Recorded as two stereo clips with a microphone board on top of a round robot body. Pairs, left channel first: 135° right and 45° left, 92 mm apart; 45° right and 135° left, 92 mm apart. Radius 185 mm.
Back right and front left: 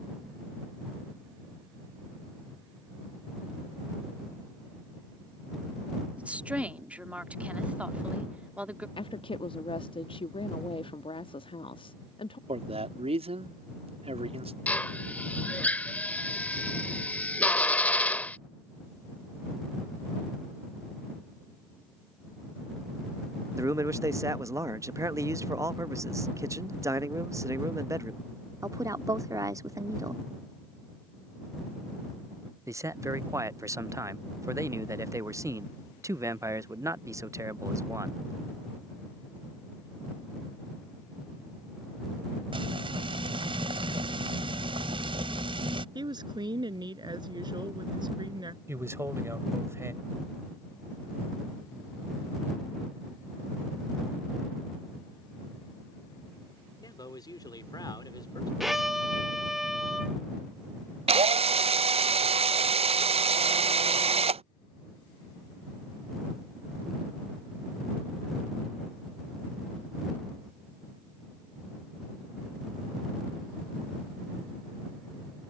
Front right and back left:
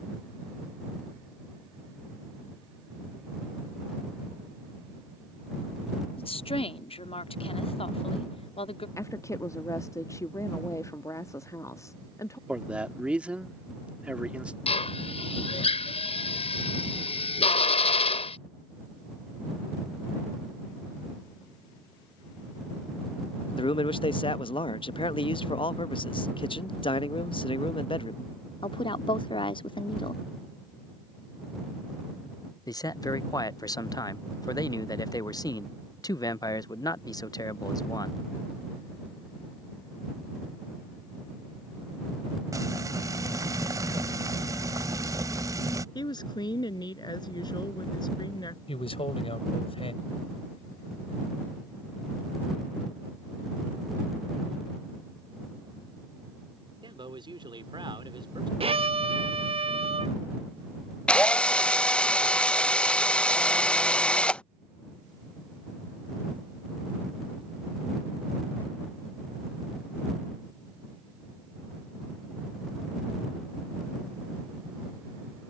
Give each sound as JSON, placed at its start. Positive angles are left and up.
{"t": 6.2, "sound": "a woman speaking", "azimuth_deg": -30}
{"t": 9.0, "sound": "a woman speaking", "azimuth_deg": -105}
{"t": 12.5, "sound": "a man speaking", "azimuth_deg": 55}
{"t": 14.7, "sound": "a drill", "azimuth_deg": -60}
{"t": 23.6, "sound": "a man speaking", "azimuth_deg": -15}
{"t": 28.6, "sound": "a woman speaking", "azimuth_deg": -10}
{"t": 32.7, "sound": "a man speaking", "azimuth_deg": -5}
{"t": 42.5, "sound": "frying", "azimuth_deg": 80}
{"t": 46.0, "sound": "a woman speaking", "azimuth_deg": 0}
{"t": 48.7, "sound": "a man speaking", "azimuth_deg": -20}
{"t": 56.8, "sound": "a man speaking", "azimuth_deg": 175}
{"t": 58.6, "sound": "a violin", "azimuth_deg": 130}
{"t": 61.1, "sound": "a drill", "azimuth_deg": 35}